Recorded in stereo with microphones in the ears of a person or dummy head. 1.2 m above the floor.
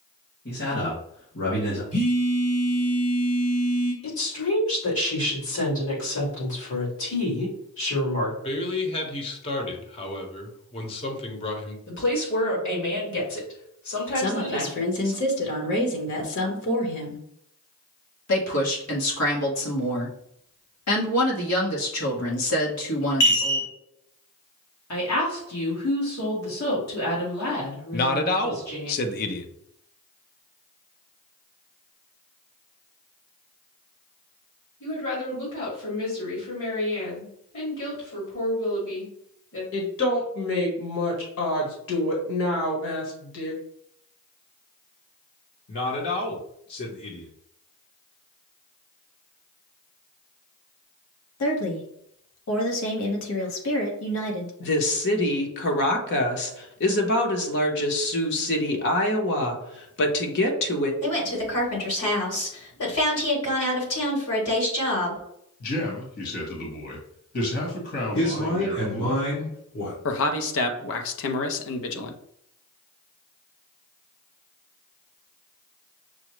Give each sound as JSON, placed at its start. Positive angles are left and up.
{"t": 0.5, "sound": "a man speaking", "side_deg": 55, "distance_m": 2.5}
{"t": 1.9, "sound": "a phone buzzing", "side_deg": 60, "distance_m": 2.5}
{"t": 4.0, "sound": "a woman speaking", "side_deg": 70, "distance_m": 2.5}
{"t": 8.4, "sound": "a man speaking", "side_deg": 30, "distance_m": 1.1}
{"t": 11.9, "sound": "a woman speaking", "side_deg": 65, "distance_m": 2.0}
{"t": 14.2, "sound": "a woman speaking", "side_deg": 60, "distance_m": 1.2}
{"t": 18.3, "sound": "a woman speaking", "side_deg": 80, "distance_m": 1.4}
{"t": 23.2, "sound": "a chime", "side_deg": 50, "distance_m": 2.0}
{"t": 24.9, "sound": "a woman speaking", "side_deg": 75, "distance_m": 1.7}
{"t": 27.9, "sound": "a man speaking", "side_deg": 55, "distance_m": 0.7}
{"t": 34.8, "sound": "a woman speaking", "side_deg": 65, "distance_m": 2.5}
{"t": 39.7, "sound": "a woman speaking", "side_deg": 70, "distance_m": 1.5}
{"t": 45.7, "sound": "a man speaking", "side_deg": 50, "distance_m": 1.0}
{"t": 51.4, "sound": "a woman speaking", "side_deg": 75, "distance_m": 1.3}
{"t": 54.6, "sound": "a woman speaking", "side_deg": 60, "distance_m": 1.0}
{"t": 61.0, "sound": "a woman speaking", "side_deg": 75, "distance_m": 2.0}
{"t": 65.6, "sound": "a man speaking", "side_deg": 60, "distance_m": 1.4}
{"t": 68.2, "sound": "a man speaking", "side_deg": 75, "distance_m": 1.9}
{"t": 70.0, "sound": "a man speaking", "side_deg": 70, "distance_m": 0.8}